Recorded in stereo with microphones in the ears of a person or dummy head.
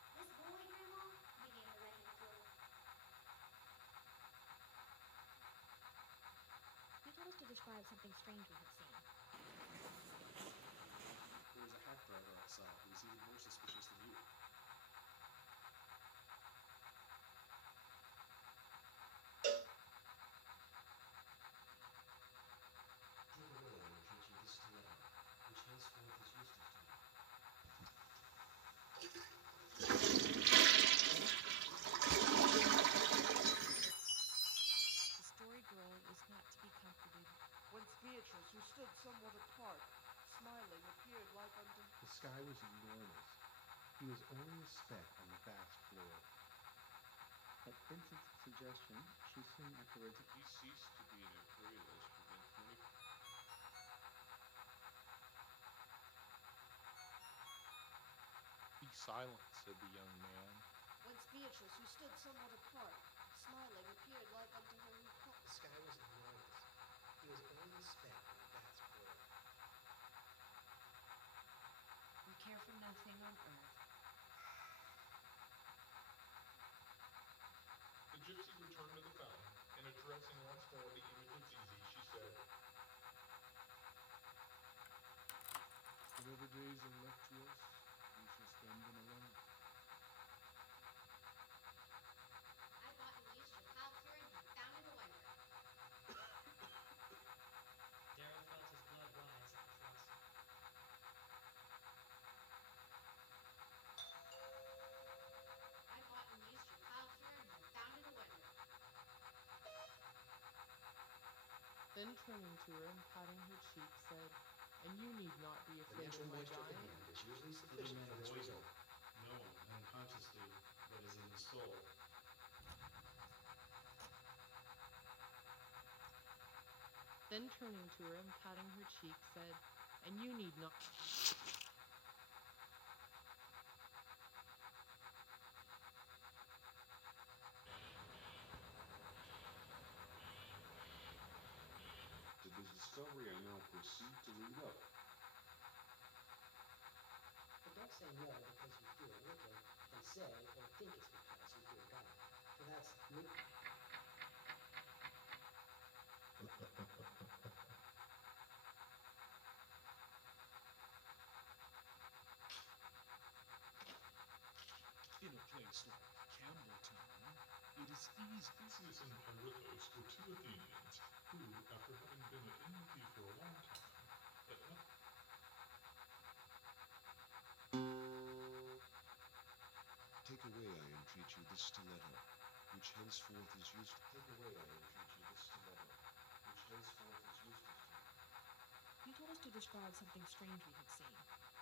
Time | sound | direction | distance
0.1 | a woman speaking | 80° left | 9 m
7.0 | a woman speaking | 10° right (ahead or behind) | 1.1 m
9.3 | footsteps | centre (ahead or behind) | 1.3 m
11.5 | a man speaking | 90° left | 2.5 m
13.7 | a piano | 5° left (ahead or behind) | 1.4 m
19.4 | a cowbell | 35° right (ahead or behind) | 0.5 m
23.3 | a man speaking | 70° left (ahead or behind) | 9 m
27.6 | a toilet flushing | 55° right (ahead or behind) | 0.9 m
33.5 | a chime | 40° left (ahead or behind) | 6 m
35.2 | a woman speaking | 40° right (ahead or behind) | 0.8 m
37.7 | a woman speaking | 10° right (ahead or behind) | 2 m
42.0 | a man speaking | 10° left (ahead or behind) | 1.5 m
47.6 | a man speaking | 10° right (ahead or behind) | 2.0 m
50.3 | a man speaking | 50° left (ahead or behind) | 2.5 m
53.0 | a ringtone | 80° left | 5.5 m
58.8 | a man speaking | centre (ahead or behind) | 0.7 m
61.0 | a woman speaking | 25° right (ahead or behind) | 2.5 m
65.4 | a man speaking | 65° right (ahead or behind) | 3.5 m
72.3 | a woman speaking | 70° right (ahead or behind) | 2 m
74.3 | a cat meowing | 80° left | 10 m
78.1 | a man speaking | 10° left (ahead or behind) | 6.5 m
84.8 | keys jangling | 60° left (ahead or behind) | 0.7 m
86.2 | a man speaking | 15° left (ahead or behind) | 1.5 m
92.8 | a woman speaking | 55° left (ahead or behind) | 5 m
96.1 | a cough | 15° right (ahead or behind) | 3 m
98.1 | a man speaking | 75° left (ahead or behind) | 6.5 m
104.0 | a doorbell | 75° left (ahead or behind) | 7 m
105.9 | a woman speaking | 70° left (ahead or behind) | 6 m
109.6 | a doorbell | 20° left (ahead or behind) | 6 m
112.0 | a woman speaking | 25° left (ahead or behind) | 1.2 m
115.9 | a man speaking | 5° left (ahead or behind) | 4 m
117.7 | a man speaking | 85° left | 8 m
122.6 | keys jangling | 15° right (ahead or behind) | 0.6 m
127.3 | a woman speaking | 10° right (ahead or behind) | 0.7 m
130.8 | a zipper | 40° left (ahead or behind) | 0.9 m
137.7 | a bird | centre (ahead or behind) | 1.2 m
142.4 | a man speaking | 5° left (ahead or behind) | 3.5 m
147.7 | a man speaking | 50° left (ahead or behind) | 5 m
153.3 | ticking | 50° right (ahead or behind) | 1.6 m
156.4 | laughter | 20° left (ahead or behind) | 1.2 m
162.5 | a crack | 40° left (ahead or behind) | 4.5 m
165.2 | a man speaking | 65° right (ahead or behind) | 1.7 m
168.6 | a man speaking | 45° left (ahead or behind) | 5 m
173.8 | a bell | 35° right (ahead or behind) | 2 m
177.7 | a guitar | 30° right (ahead or behind) | 0.6 m
180.2 | a man speaking | 60° left (ahead or behind) | 1.0 m
184.1 | a man speaking | 15° left (ahead or behind) | 5 m
189.1 | a woman speaking | 35° left (ahead or behind) | 1.5 m